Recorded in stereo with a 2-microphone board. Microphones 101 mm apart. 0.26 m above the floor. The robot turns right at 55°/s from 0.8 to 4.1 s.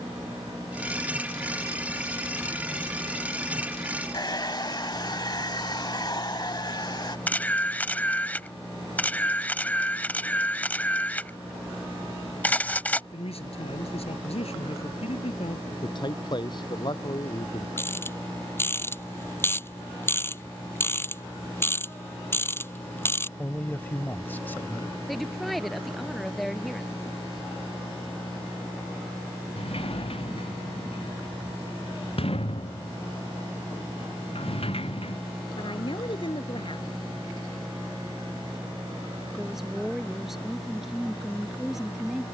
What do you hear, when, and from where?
4.1 s a hair dryer: 45° left (ahead or behind)
7.3 s a camera shutter: 15° left (ahead or behind)
13.1 s a man speaking: 75° left (ahead or behind)
15.7 s a man speaking: 50° left (ahead or behind)
17.8 s a rattle: 25° left (ahead or behind)
23.4 s a man speaking: 20° left (ahead or behind)
25.1 s a woman speaking: centre (ahead or behind)
29.6 s a sliding door: 65° left (ahead or behind)
35.6 s a woman speaking: 55° left (ahead or behind)
39.4 s a woman speaking: 5° right (ahead or behind)